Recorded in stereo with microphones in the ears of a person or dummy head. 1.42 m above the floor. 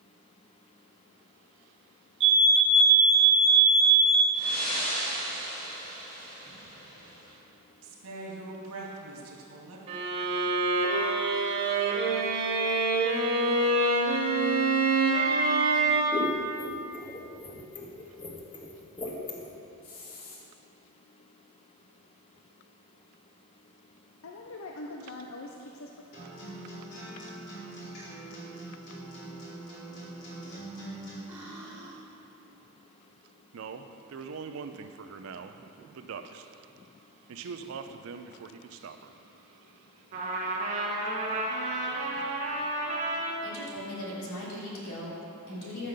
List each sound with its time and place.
2.2 s a fire alarm: 60° right (ahead or behind), 1.7 m
4.3 s breathing: 25° left (ahead or behind), 4.5 m
7.8 s a woman speaking: 85° right, 2.5 m
9.9 s a violin: 30° right (ahead or behind), 1.5 m
16.1 s scissors: 30° left (ahead or behind), 1.6 m
19.8 s a hiss: 55° left (ahead or behind), 4 m
24.2 s a woman speaking: 70° left (ahead or behind), 0.9 m
26.1 s a guitar: 65° left (ahead or behind), 4.5 m
31.3 s cutlery clinking: 10° right (ahead or behind), 2.5 m
33.5 s a man speaking: 65° right (ahead or behind), 0.7 m
40.1 s a trumpet: 40° right (ahead or behind), 3 m
43.4 s a woman speaking: 75° left (ahead or behind), 3 m